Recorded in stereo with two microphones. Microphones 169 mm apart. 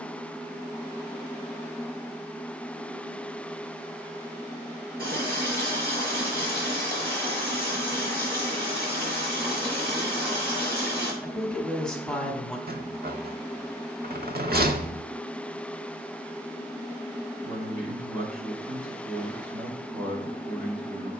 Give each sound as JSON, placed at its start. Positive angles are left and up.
{"t": 5.0, "sound": "a running tap", "side_deg": -65, "distance_m": 4.0}
{"t": 11.2, "sound": "a woman speaking", "side_deg": 5, "distance_m": 1.4}
{"t": 12.7, "sound": "a rattle", "side_deg": -70, "distance_m": 0.8}
{"t": 17.4, "sound": "a man speaking", "side_deg": -60, "distance_m": 2.0}